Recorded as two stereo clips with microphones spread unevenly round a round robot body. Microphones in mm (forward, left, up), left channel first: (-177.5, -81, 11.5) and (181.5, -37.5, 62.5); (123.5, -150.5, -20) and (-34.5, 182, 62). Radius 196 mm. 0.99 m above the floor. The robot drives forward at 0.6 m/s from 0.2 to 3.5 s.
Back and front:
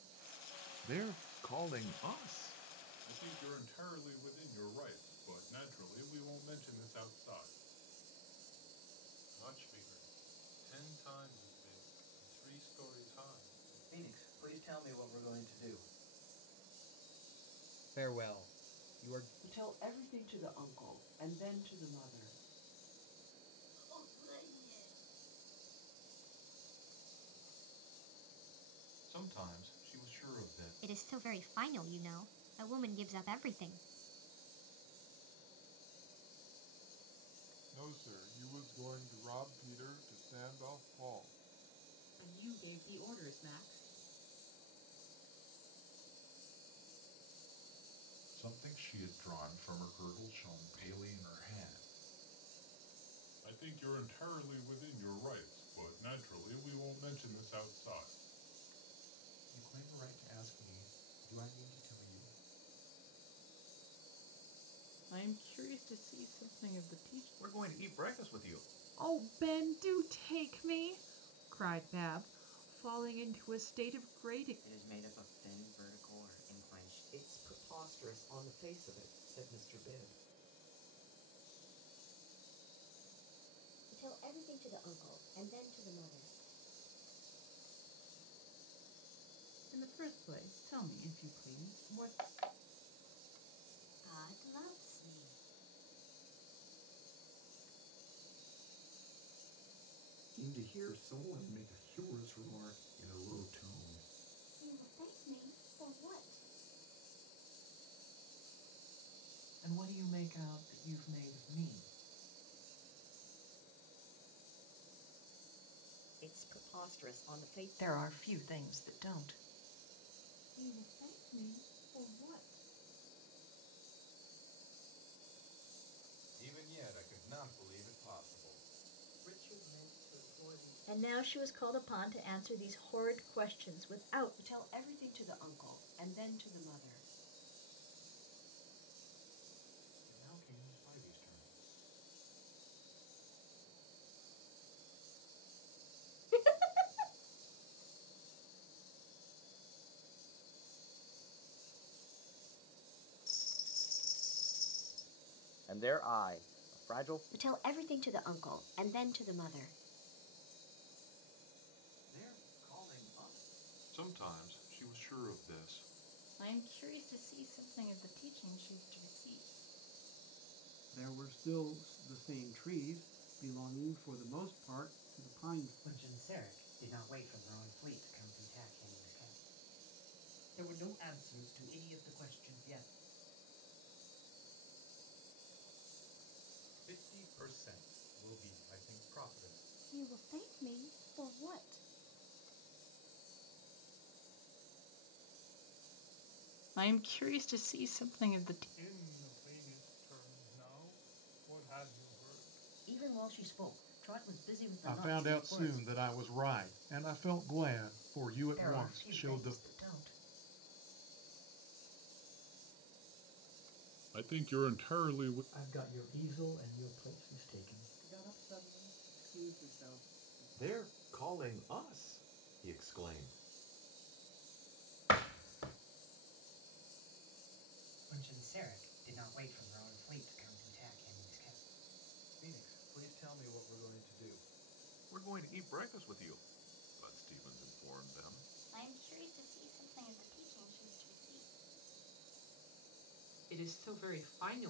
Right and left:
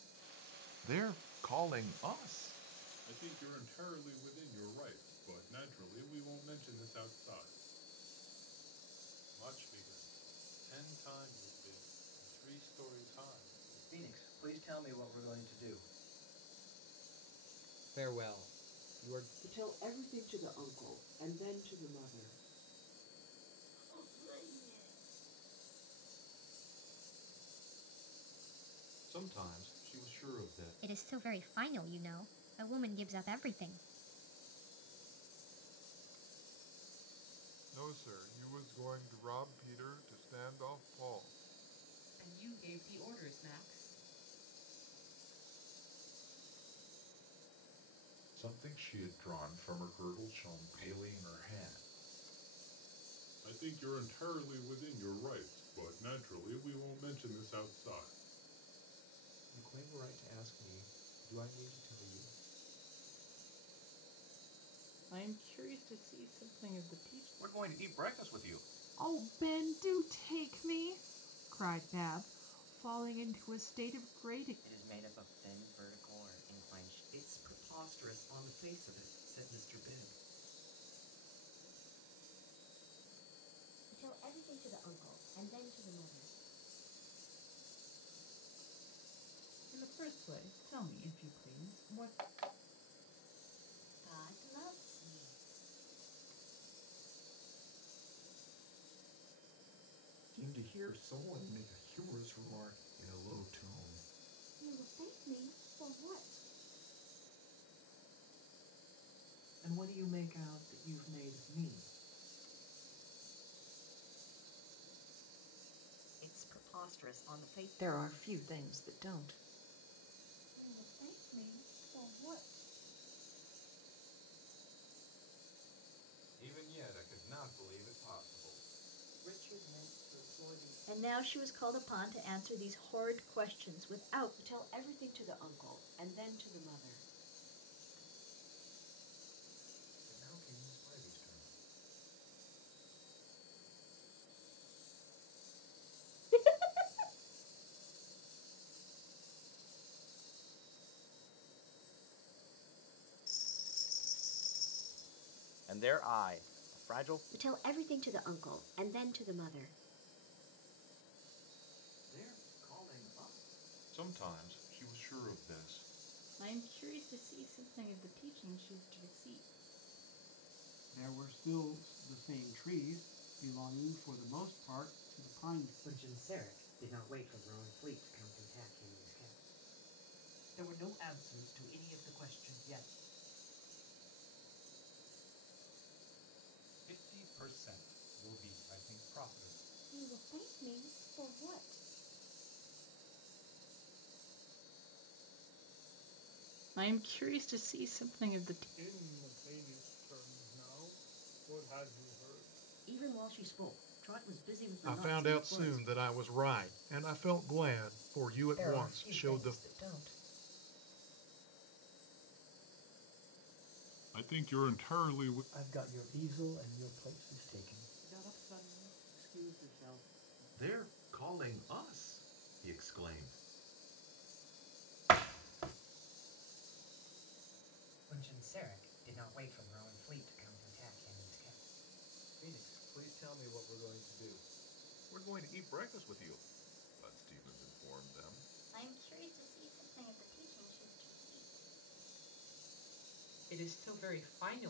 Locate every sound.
0.8 s a man speaking: 65° left, 0.6 m; by 2.6 s 155° left, 1.0 m
3.0 s a man speaking: 175° left, 1.7 m; by 7.5 s straight behind, 1.9 m
9.3 s a man speaking: 135° left, 3 m
13.9 s a man speaking: 145° left, 4 m
18.0 s a man speaking: 160° right, 0.7 m
19.4 s a woman speaking: 165° right, 1.9 m
23.8 s a woman speaking: 160° right, 4 m
29.1 s a man speaking: 165° right, 3.5 m
30.8 s a woman speaking: 45° left, 0.6 m
37.7 s a man speaking: 85° left, 0.7 m
42.2 s a woman speaking: 95° right, 4 m
48.4 s a man speaking: 155° left, 3 m
53.4 s a man speaking: 170° left, 2.5 m
59.5 s a man speaking: 160° left, 3.5 m
65.1 s a woman speaking: 145° right, 0.7 m
67.4 s a man speaking: 135° left, 1.5 m
69.0 s a woman speaking: 20° left, 0.8 m
74.6 s a man speaking: 140° left, 1.3 m
77.1 s a woman speaking: 85° left, 3 m
83.9 s a woman speaking: 110° right, 1.3 m
89.7 s a woman speaking: 125° right, 1.2 m
92.2 s an alarm clock: 155° left, 1.6 m
94.0 s a woman speaking: 135° right, 2.5 m
100.3 s a man speaking: 95° left, 3 m
104.6 s a woman speaking: 160° left, 2.5 m
109.6 s a woman speaking: 155° right, 1.9 m
116.2 s a woman speaking: 105° right, 1.0 m
117.8 s a woman speaking: 160° right, 1.4 m
120.6 s a woman speaking: 130° left, 1.5 m
126.4 s a man speaking: 150° right, 5.5 m
129.2 s a man speaking: 140° left, 3.5 m
130.9 s a woman speaking: 170° left, 0.9 m
134.4 s a woman speaking: 160° left, 1.7 m
140.1 s a man speaking: 145° right, 5.5 m
146.3 s a giggle: 150° right, 0.7 m
153.3 s a bell: 135° right, 1.4 m
155.7 s a man speaking: 95° right, 0.5 m
157.3 s a woman speaking: straight behind, 0.8 m
162.1 s a man speaking: 150° right, 3 m
163.9 s a man speaking: 130° right, 1.7 m
166.4 s a woman speaking: 170° right, 1.2 m
170.9 s a man speaking: 90° right, 1.4 m
175.8 s a man speaking: 165° right, 2 m
180.6 s a man speaking: 105° right, 3 m
186.9 s a man speaking: 115° right, 3.5 m
189.9 s a woman speaking: 105° right, 0.7 m
196.8 s a woman speaking: straight behind, 0.6 m
198.8 s a woman speaking: 160° left, 2.5 m
202.9 s a woman speaking: 175° left, 1.7 m
204.8 s a man speaking: 90° left, 0.8 m
208.6 s a woman speaking: 145° right, 6 m
214.1 s a man speaking: 70° right, 0.8 m
215.5 s a man speaking: 145° left, 1.5 m
218.0 s a man speaking: 90° left, 2.5 m
220.6 s a man speaking: 85° left, 3 m
225.1 s a door slam: 125° left, 1.2 m
228.1 s a man speaking: 150° right, 6 m
232.4 s a man speaking: 140° right, 3 m
235.1 s a man speaking: 125° right, 0.9 m
238.7 s a woman speaking: 145° right, 5.5 m
243.5 s a woman speaking: 130° right, 2.5 m